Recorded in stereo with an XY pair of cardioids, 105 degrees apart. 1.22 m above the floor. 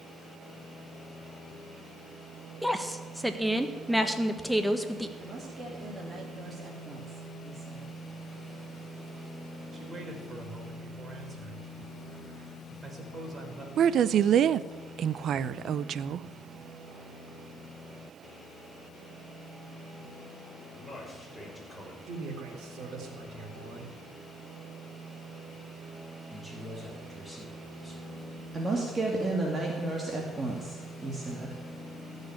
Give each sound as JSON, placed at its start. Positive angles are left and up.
{"t": 2.6, "sound": "a woman speaking", "azimuth_deg": -5, "distance_m": 1.4}
{"t": 5.2, "sound": "a woman speaking", "azimuth_deg": -20, "distance_m": 3.5}
{"t": 9.7, "sound": "a man speaking", "azimuth_deg": -30, "distance_m": 3.5}
{"t": 13.8, "sound": "a woman speaking", "azimuth_deg": -60, "distance_m": 0.6}
{"t": 20.7, "sound": "a man speaking", "azimuth_deg": 10, "distance_m": 6.5}
{"t": 22.1, "sound": "a man speaking", "azimuth_deg": -60, "distance_m": 3.5}
{"t": 26.3, "sound": "a man speaking", "azimuth_deg": 5, "distance_m": 8.0}
{"t": 28.5, "sound": "a woman speaking", "azimuth_deg": -25, "distance_m": 2.5}